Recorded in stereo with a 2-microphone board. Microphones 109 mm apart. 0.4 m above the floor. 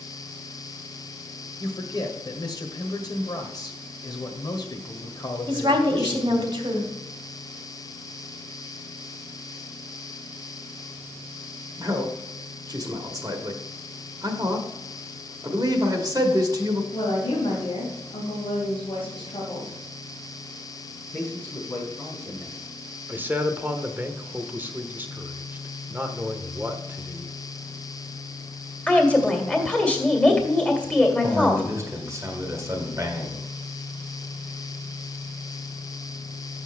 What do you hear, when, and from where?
1.6 s a man speaking: 40° left (ahead or behind), 1.5 m
5.5 s a woman speaking: 40° right (ahead or behind), 2 m
11.8 s a man speaking: 35° right (ahead or behind), 1.5 m
16.9 s a woman speaking: 55° left (ahead or behind), 3 m
21.1 s a man speaking: 15° left (ahead or behind), 3.5 m
23.1 s a man speaking: 15° right (ahead or behind), 0.8 m
28.9 s a woman speaking: 10° left (ahead or behind), 2 m
31.2 s a man speaking: 25° right (ahead or behind), 1.6 m